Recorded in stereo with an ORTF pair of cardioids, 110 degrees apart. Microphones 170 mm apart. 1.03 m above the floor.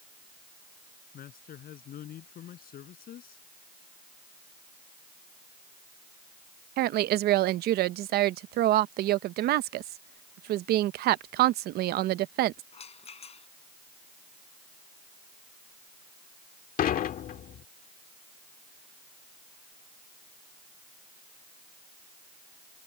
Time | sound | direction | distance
1.1 | a man speaking | 60° left | ?
6.8 | a woman speaking | 70° right | ?
12.7 | a rattle | 35° left | ?
16.8 | dishes clattering | 60° left | ?